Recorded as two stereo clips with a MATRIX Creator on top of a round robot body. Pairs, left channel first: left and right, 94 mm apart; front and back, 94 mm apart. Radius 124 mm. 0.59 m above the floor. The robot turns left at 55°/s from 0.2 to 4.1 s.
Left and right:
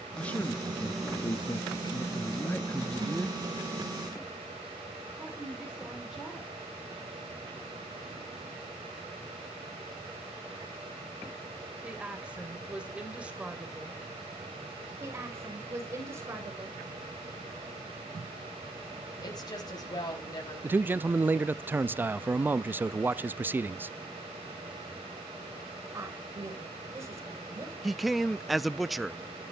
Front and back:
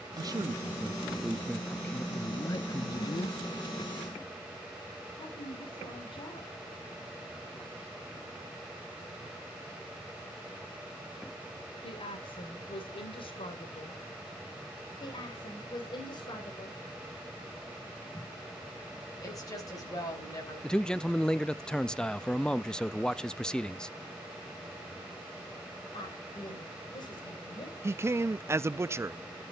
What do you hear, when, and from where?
0.2 s a man speaking: 165° left, 0.8 m; by 3.3 s 5° right, 0.8 m
5.2 s a woman speaking: 10° right, 3 m
11.8 s a woman speaking: 15° right, 2.5 m
15.0 s a woman speaking: 30° right, 4 m
19.2 s a woman speaking: 50° left, 6 m
20.6 s a man speaking: 65° right, 0.6 m
25.9 s a woman speaking: 35° right, 4.5 m
27.8 s a man speaking: straight behind, 0.6 m